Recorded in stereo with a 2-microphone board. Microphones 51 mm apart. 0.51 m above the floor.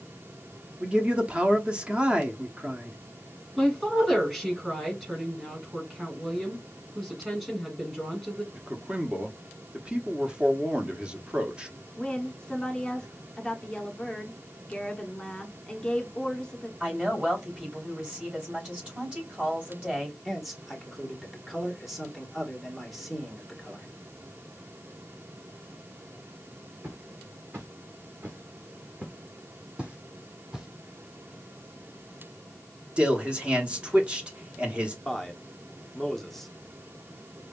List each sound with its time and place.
0.8 s a man speaking: 20° right (ahead or behind), 0.7 m
3.6 s a woman speaking: 15° right (ahead or behind), 2.5 m
8.5 s a man speaking: 20° right (ahead or behind), 0.9 m
12.0 s a woman speaking: 15° left (ahead or behind), 1.1 m
16.8 s a woman speaking: 25° right (ahead or behind), 3 m
20.2 s a man speaking: centre (ahead or behind), 1.3 m
26.8 s footsteps: 40° right (ahead or behind), 2.5 m; by 30.7 s 10° right (ahead or behind), 0.8 m
33.0 s a man speaking: 20° right (ahead or behind), 1.2 m
35.0 s a man speaking: 5° left (ahead or behind), 0.7 m